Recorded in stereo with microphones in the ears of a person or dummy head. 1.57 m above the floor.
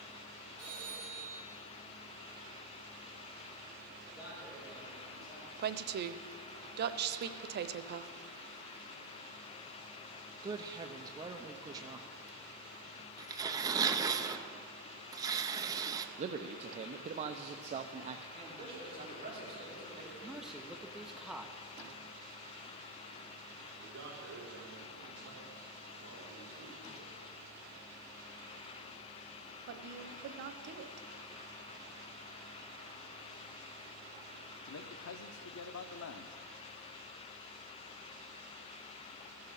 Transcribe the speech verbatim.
twenty-two, Dutch sweet potato puff. Good heavens, why don't we push on? Liberty to him epitomizes itself in act. Mercy, look at these cots. But you would not do it. To make the peasants forget about the land.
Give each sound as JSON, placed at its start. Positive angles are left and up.
{"t": 0.6, "sound": "a phone ringing", "side_deg": 5, "distance_m": 5.5}
{"t": 4.1, "sound": "a man speaking", "side_deg": -5, "distance_m": 5.0}
{"t": 5.6, "sound": "a woman speaking", "side_deg": -50, "distance_m": 0.7}
{"t": 10.4, "sound": "a woman speaking", "side_deg": -20, "distance_m": 0.6}
{"t": 13.2, "sound": "tearing paper", "side_deg": -20, "distance_m": 0.8}
{"t": 16.2, "sound": "a man speaking", "side_deg": -35, "distance_m": 0.6}
{"t": 18.3, "sound": "a man speaking", "side_deg": -30, "distance_m": 5.0}
{"t": 20.2, "sound": "a man speaking", "side_deg": 0, "distance_m": 0.7}
{"t": 23.8, "sound": "a man speaking", "side_deg": -70, "distance_m": 4.0}
{"t": 29.7, "sound": "a woman speaking", "side_deg": -55, "distance_m": 0.9}
{"t": 34.6, "sound": "a man speaking", "side_deg": 75, "distance_m": 0.6}